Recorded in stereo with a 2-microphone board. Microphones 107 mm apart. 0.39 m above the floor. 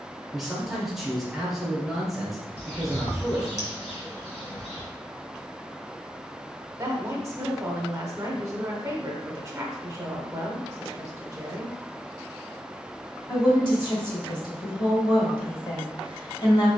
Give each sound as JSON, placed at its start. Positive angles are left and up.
{"t": 0.3, "sound": "a man speaking", "side_deg": 0, "distance_m": 1.6}
{"t": 2.6, "sound": "a bird", "side_deg": 80, "distance_m": 1.1}
{"t": 6.8, "sound": "a woman speaking", "side_deg": -30, "distance_m": 0.9}
{"t": 13.3, "sound": "a woman speaking", "side_deg": 45, "distance_m": 1.7}